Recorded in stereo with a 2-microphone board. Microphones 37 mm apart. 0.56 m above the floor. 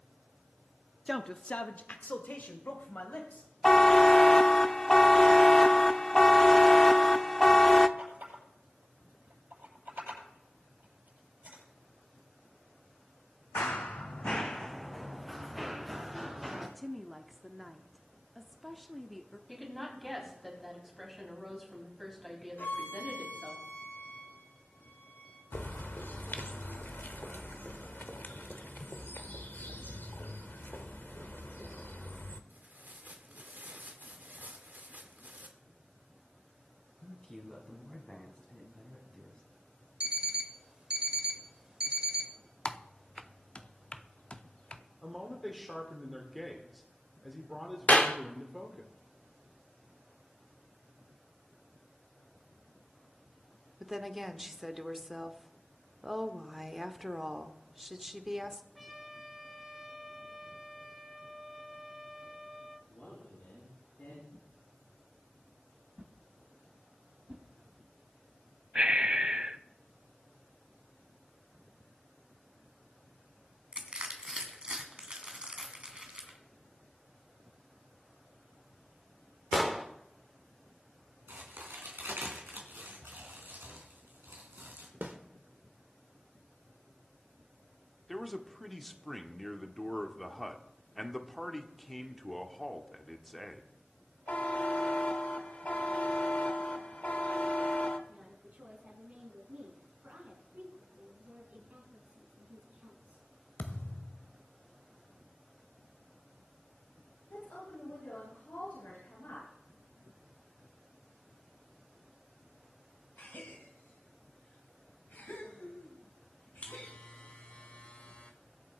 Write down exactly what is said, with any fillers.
Jumped with savage exultation, broke from my lips. Timmy likes the night, especially the... You could not guess that that expression arose from the first idea that presented itself. If you let them more advanced and better ideas. A moment they sharpened in their gaze as he brought his finger into focus. But then again, she said to herself, oh, why, after all, should she be asked? There was a pretty spring near the door of the hut, and the party came to a halt at its edge. None of the choice have remained with me, for I have frequently observed inaccuracies in his accounts. Let's open the window and call to her to come up.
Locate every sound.
1.1 s a man speaking: 5° right (ahead or behind), 0.6 m; by 3.5 s 60° left (ahead or behind), 3 m
3.6 s a buzzer: 15° left (ahead or behind), 0.6 m
8.0 s a running tap: 55° right (ahead or behind), 8 m
13.6 s running footsteps: 65° left (ahead or behind), 1.6 m; by 16.7 s 15° right (ahead or behind), 4 m
16.8 s a woman speaking: 5° left (ahead or behind), 0.8 m
19.5 s a woman speaking: 10° right (ahead or behind), 4.5 m
22.6 s a violin: 85° left, 9.5 m
25.5 s a bird: 65° left (ahead or behind), 0.9 m
32.5 s tearing paper: 55° right (ahead or behind), 1.4 m
37.0 s a man speaking: 25° left (ahead or behind), 3.5 m
40.0 s an alarm clock: 25° right (ahead or behind), 0.7 m
42.6 s typing on a keyboard: 35° left (ahead or behind), 0.6 m
45.0 s a man speaking: 5° right (ahead or behind), 1.7 m
47.9 s a clap: 50° left (ahead or behind), 1.2 m
53.8 s a woman speaking: 10° right (ahead or behind), 1.1 m
58.8 s a trumpet: 5° right (ahead or behind), 2.5 m
62.9 s a man speaking: 65° left (ahead or behind), 8 m
64.3 s a whoosh: 45° right (ahead or behind), 3.5 m
68.8 s breathing: 30° right (ahead or behind), 0.6 m
73.7 s crushing: 35° right (ahead or behind), 2.5 m
79.5 s an explosion: 5° right (ahead or behind), 1.8 m
81.3 s a crack: 85° right, 3 m
85.0 s a snare drum: 55° right (ahead or behind), 1.5 m
88.1 s a man speaking: 15° left (ahead or behind), 1.3 m
94.3 s a buzzer: 50° left (ahead or behind), 1.3 m
98.1 s a woman speaking: 50° right (ahead or behind), 5 m
103.6 s a thud: 75° left (ahead or behind), 1.4 m
107.3 s a woman speaking: 80° left, 9 m
113.2 s a gasp: 60° left (ahead or behind), 2.5 m
116.6 s a buzzer: 40° left (ahead or behind), 1.7 m